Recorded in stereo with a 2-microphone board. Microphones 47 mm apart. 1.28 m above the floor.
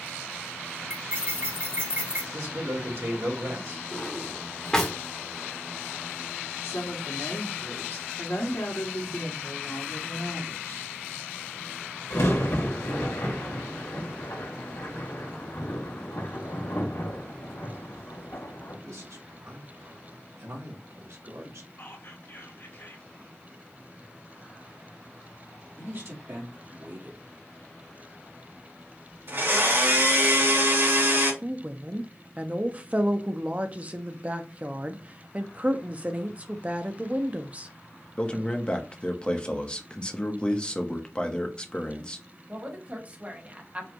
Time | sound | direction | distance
0.9 | cutlery clinking | 60° right (ahead or behind) | 1.2 m
2.3 | a man speaking | 80° right | 1.8 m
3.9 | a drawer | 15° left (ahead or behind) | 1.2 m
6.6 | a woman speaking | 65° left (ahead or behind) | 1.8 m
12.1 | a crack | 75° left (ahead or behind) | 1.6 m
18.8 | a man speaking | 80° right | 1.4 m
21.8 | whispering | 60° left (ahead or behind) | 2.0 m
25.8 | a man speaking | 65° right (ahead or behind) | 1.8 m
29.3 | a blender | 50° right (ahead or behind) | 2.5 m
31.4 | a woman speaking | 30° right (ahead or behind) | 0.6 m
38.2 | a man speaking | 20° left (ahead or behind) | 0.9 m
42.5 | a woman speaking | 30° right (ahead or behind) | 1.5 m